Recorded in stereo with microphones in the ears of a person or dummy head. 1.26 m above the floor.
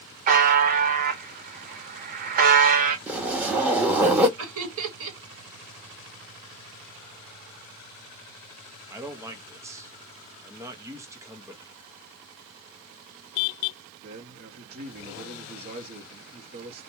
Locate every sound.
0.3 s a buzzer: 40° right (ahead or behind), 0.9 m
3.1 s a zipper: 10° right (ahead or behind), 1.0 m
4.4 s laughter: 80° right, 1.5 m
8.9 s a man speaking: 10° right (ahead or behind), 0.6 m
14.0 s a man speaking: 55° right (ahead or behind), 1.0 m